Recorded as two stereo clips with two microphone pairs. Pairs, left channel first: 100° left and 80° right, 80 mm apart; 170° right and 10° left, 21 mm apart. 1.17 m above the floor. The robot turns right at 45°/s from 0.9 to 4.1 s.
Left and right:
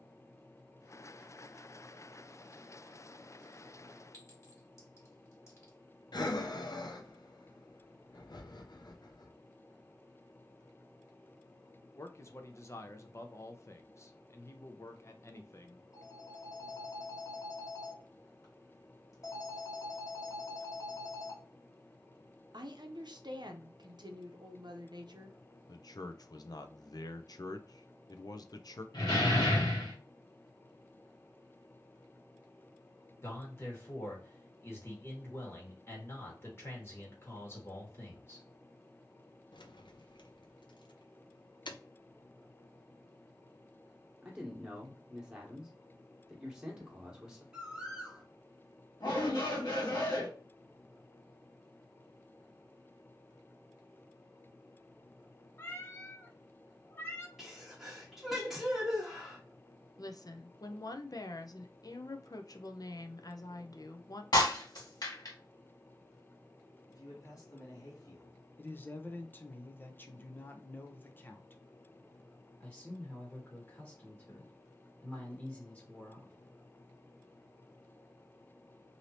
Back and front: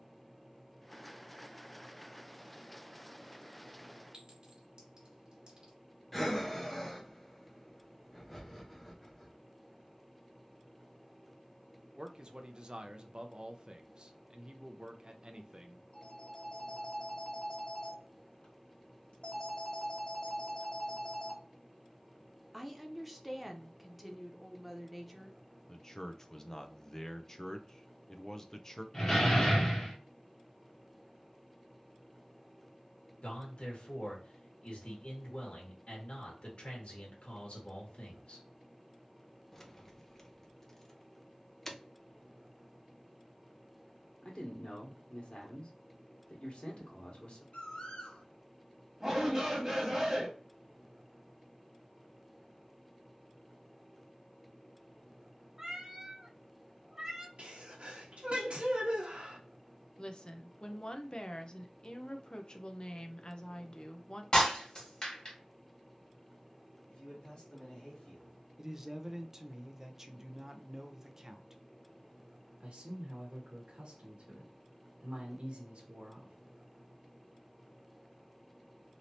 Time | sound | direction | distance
4.1 | a clink | 50° left | 1.5 m
6.1 | breathing | 100° left | 0.6 m
12.0 | a man speaking | 50° left | 0.6 m
15.9 | a phone ringing | 150° left | 1.9 m
22.5 | a woman speaking | 80° right | 0.7 m
25.7 | a man speaking | 115° left | 0.5 m
28.9 | a door slam | 120° left | 1.3 m
33.2 | a man speaking | 160° left | 1.5 m
39.5 | keys jangling | 110° left | 0.6 m
44.2 | a man speaking | 160° right | 1.4 m
47.5 | a bird | 160° right | 1.1 m
49.0 | a shout | 80° left | 1.5 m
55.6 | a cat meowing | 50° left | 0.7 m
57.4 | a sneeze | 5° left | 1.0 m
60.0 | a woman speaking | 135° left | 0.5 m
64.3 | breaking glass | 130° left | 1.7 m
66.9 | a man speaking | 140° left | 2 m
68.6 | a man speaking | 55° left | 0.5 m
72.6 | a man speaking | 35° left | 1.1 m